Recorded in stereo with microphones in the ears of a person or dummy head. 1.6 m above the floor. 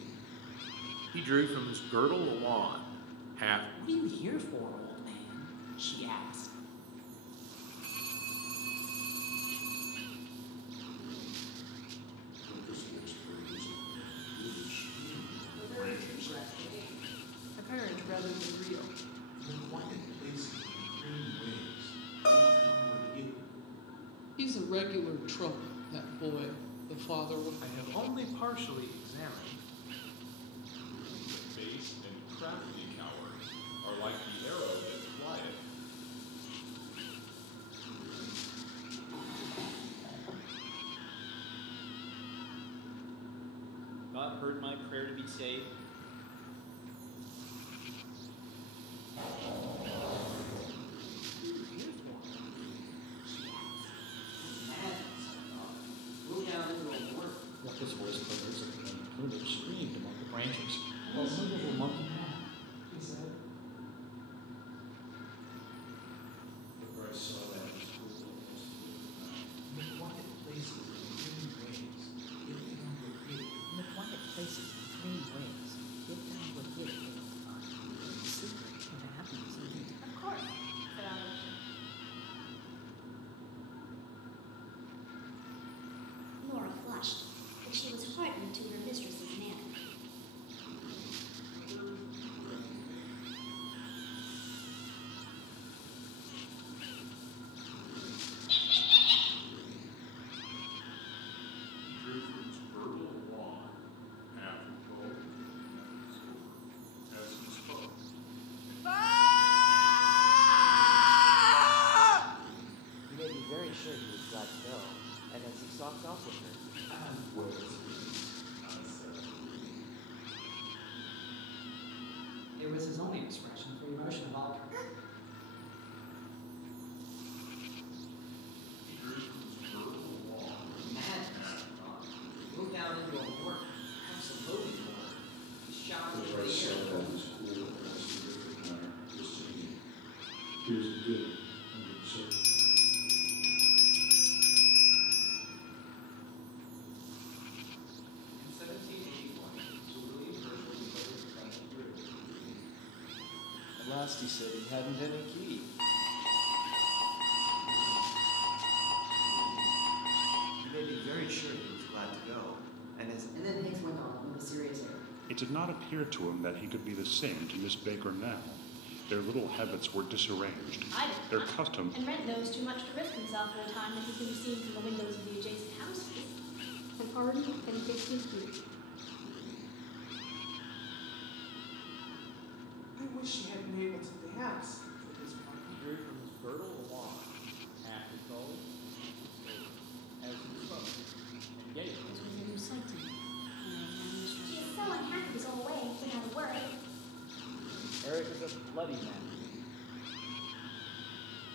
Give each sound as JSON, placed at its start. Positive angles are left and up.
{"t": 1.1, "sound": "a man speaking", "side_deg": -50, "distance_m": 0.5}
{"t": 3.8, "sound": "a woman speaking", "side_deg": 70, "distance_m": 1.1}
{"t": 7.8, "sound": "a phone ringing", "side_deg": -45, "distance_m": 3.0}
{"t": 12.5, "sound": "a man speaking", "side_deg": 85, "distance_m": 2.5}
{"t": 15.6, "sound": "a man speaking", "side_deg": 10, "distance_m": 4.0}
{"t": 17.6, "sound": "a woman speaking", "side_deg": 50, "distance_m": 0.8}
{"t": 19.4, "sound": "a man speaking", "side_deg": -5, "distance_m": 3.0}
{"t": 22.2, "sound": "a guitar", "side_deg": 60, "distance_m": 2.5}
{"t": 24.4, "sound": "a woman speaking", "side_deg": 40, "distance_m": 1.0}
{"t": 27.6, "sound": "a man speaking", "side_deg": 60, "distance_m": 0.8}
{"t": 31.3, "sound": "a man speaking", "side_deg": 80, "distance_m": 0.8}
{"t": 34.6, "sound": "a cowbell", "side_deg": -20, "distance_m": 4.0}
{"t": 39.0, "sound": "a drawer", "side_deg": 10, "distance_m": 0.9}
{"t": 44.1, "sound": "a man speaking", "side_deg": -35, "distance_m": 0.5}
{"t": 49.2, "sound": "a zipper", "side_deg": -25, "distance_m": 1.5}
{"t": 51.3, "sound": "a woman speaking", "side_deg": -70, "distance_m": 0.9}
{"t": 54.4, "sound": "a man speaking", "side_deg": 20, "distance_m": 3.5}
{"t": 57.6, "sound": "a man speaking", "side_deg": -25, "distance_m": 0.7}
{"t": 61.0, "sound": "a woman speaking", "side_deg": 0, "distance_m": 4.0}
{"t": 66.8, "sound": "a man speaking", "side_deg": 35, "distance_m": 2.5}
{"t": 69.6, "sound": "a man speaking", "side_deg": -10, "distance_m": 4.0}
{"t": 73.7, "sound": "a man speaking", "side_deg": -15, "distance_m": 0.6}
{"t": 80.0, "sound": "a woman speaking", "side_deg": 0, "distance_m": 1.4}
{"t": 86.4, "sound": "a woman speaking", "side_deg": -45, "distance_m": 1.2}
{"t": 91.5, "sound": "a man speaking", "side_deg": -45, "distance_m": 2.0}
{"t": 98.5, "sound": "laughter", "side_deg": 35, "distance_m": 1.2}
{"t": 101.9, "sound": "a man speaking", "side_deg": 70, "distance_m": 1.8}
{"t": 108.8, "sound": "a shout", "side_deg": 40, "distance_m": 0.6}
{"t": 113.1, "sound": "a man speaking", "side_deg": 0, "distance_m": 0.5}
{"t": 116.9, "sound": "a man speaking", "side_deg": 15, "distance_m": 4.5}
{"t": 122.6, "sound": "a man speaking", "side_deg": -75, "distance_m": 1.6}
{"t": 124.7, "sound": "a gasp", "side_deg": -40, "distance_m": 0.7}
{"t": 128.8, "sound": "a man speaking", "side_deg": 55, "distance_m": 3.0}
{"t": 130.7, "sound": "a man speaking", "side_deg": 35, "distance_m": 2.5}
{"t": 136.1, "sound": "a man speaking", "side_deg": -20, "distance_m": 3.5}
{"t": 142.3, "sound": "a bell", "side_deg": 55, "distance_m": 1.6}
{"t": 148.4, "sound": "a man speaking", "side_deg": -10, "distance_m": 4.0}
{"t": 153.8, "sound": "a man speaking", "side_deg": 40, "distance_m": 0.8}
{"t": 155.8, "sound": "an alarm clock", "side_deg": 10, "distance_m": 1.8}
{"t": 160.6, "sound": "a man speaking", "side_deg": -50, "distance_m": 1.1}
{"t": 163.3, "sound": "a man speaking", "side_deg": -60, "distance_m": 2.0}
{"t": 165.3, "sound": "a man speaking", "side_deg": -40, "distance_m": 0.5}
{"t": 170.9, "sound": "a woman speaking", "side_deg": 10, "distance_m": 1.9}
{"t": 177.0, "sound": "a woman speaking", "side_deg": 70, "distance_m": 0.7}
{"t": 183.0, "sound": "a woman speaking", "side_deg": 25, "distance_m": 2.5}
{"t": 185.7, "sound": "a man speaking", "side_deg": -20, "distance_m": 0.6}
{"t": 192.1, "sound": "a woman speaking", "side_deg": 60, "distance_m": 1.0}
{"t": 194.4, "sound": "a woman speaking", "side_deg": 20, "distance_m": 1.7}
{"t": 198.0, "sound": "a man speaking", "side_deg": -5, "distance_m": 0.7}